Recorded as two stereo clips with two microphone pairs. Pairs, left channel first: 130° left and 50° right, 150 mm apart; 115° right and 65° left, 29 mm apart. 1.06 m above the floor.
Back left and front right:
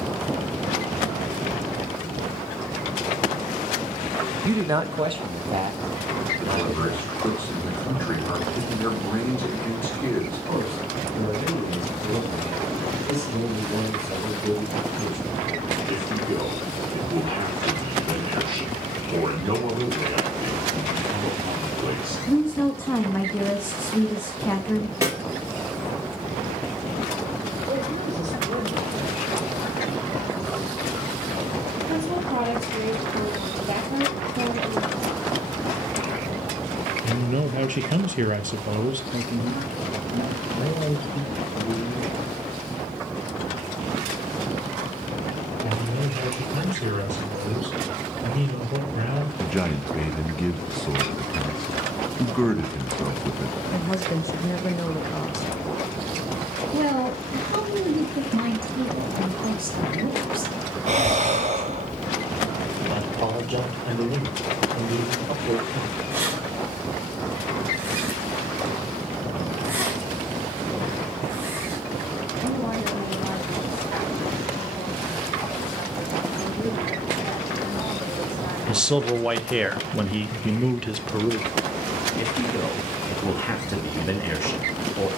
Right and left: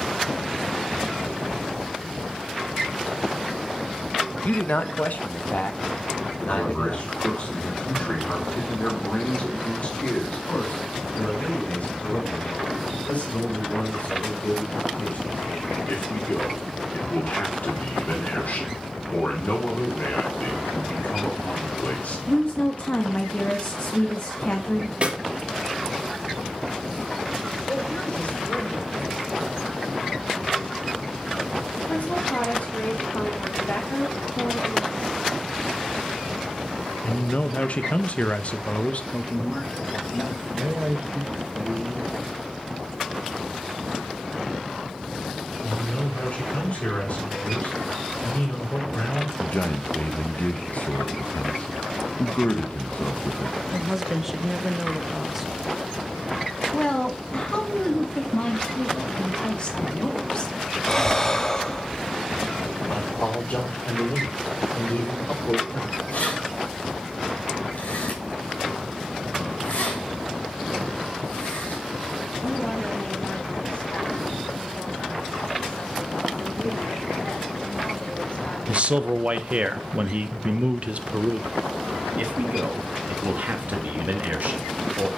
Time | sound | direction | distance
4.4 | a man speaking | 120° right | 0.7 m
6.4 | a man speaking | 155° right | 3.5 m
10.5 | a man speaking | 95° right | 3.5 m
15.9 | a man speaking | 105° right | 2.5 m
22.3 | a woman speaking | 155° right | 1.0 m
25.0 | a snare drum | 20° left | 2.5 m
27.7 | a woman speaking | 90° right | 3.5 m
31.8 | a woman speaking | 95° right | 3 m
37.0 | a man speaking | 80° right | 0.8 m
39.1 | a man speaking | 50° right | 1.1 m
40.5 | a man speaking | 90° left | 0.8 m
45.6 | a man speaking | 85° right | 3.5 m
49.4 | a man speaking | 145° right | 0.8 m
53.7 | a woman speaking | 110° left | 0.5 m
56.7 | a woman speaking | 65° right | 1.9 m
60.9 | breathing | 55° right | 0.7 m
62.8 | a man speaking | 85° right | 3 m
66.1 | keys jangling | 125° right | 3.5 m
72.4 | a woman speaking | 155° right | 4 m
78.7 | a man speaking | 35° left | 0.7 m
82.2 | a man speaking | 55° left | 1.2 m